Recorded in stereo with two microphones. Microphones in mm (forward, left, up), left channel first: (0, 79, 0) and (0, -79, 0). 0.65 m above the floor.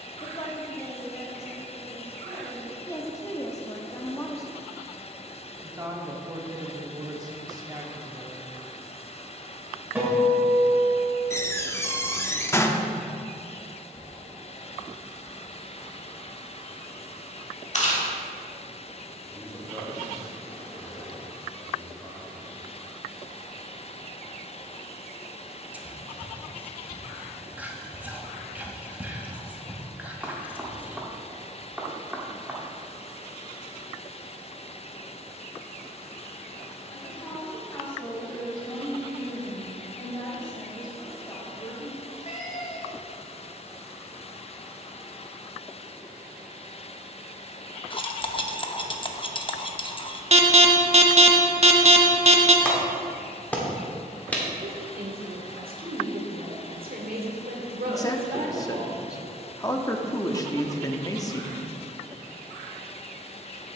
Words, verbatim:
He has a curious work on water cycle. The town reported in the world's scattering. Household, there was one new room, and Daddy said his workshops were weak. Exactly, said Rosie. However foolishly it even may seem.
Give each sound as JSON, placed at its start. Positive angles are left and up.
{"t": 0.2, "sound": "a woman speaking", "side_deg": 45, "distance_m": 1.5}
{"t": 2.9, "sound": "a woman speaking", "side_deg": 20, "distance_m": 0.7}
{"t": 5.6, "sound": "a woman speaking", "side_deg": -20, "distance_m": 1.2}
{"t": 9.9, "sound": "a guitar", "side_deg": -10, "distance_m": 2.5}
{"t": 11.3, "sound": "a door slam", "side_deg": 15, "distance_m": 0.5}
{"t": 17.7, "sound": "chewing", "side_deg": 50, "distance_m": 1.4}
{"t": 19.2, "sound": "a man speaking", "side_deg": 5, "distance_m": 3.0}
{"t": 25.7, "sound": "whispering", "side_deg": -10, "distance_m": 0.9}
{"t": 30.2, "sound": "knocking", "side_deg": -10, "distance_m": 1.4}
{"t": 36.9, "sound": "a woman speaking", "side_deg": 30, "distance_m": 3.0}
{"t": 42.0, "sound": "a cat meowing", "side_deg": 45, "distance_m": 1.2}
{"t": 47.9, "sound": "cutlery clinking", "side_deg": 35, "distance_m": 0.6}
{"t": 50.3, "sound": "an alarm", "side_deg": -40, "distance_m": 0.8}
{"t": 52.6, "sound": "a clap", "side_deg": 10, "distance_m": 1.6}
{"t": 54.6, "sound": "a woman speaking", "side_deg": -70, "distance_m": 1.6}
{"t": 57.9, "sound": "a man speaking", "side_deg": 25, "distance_m": 0.8}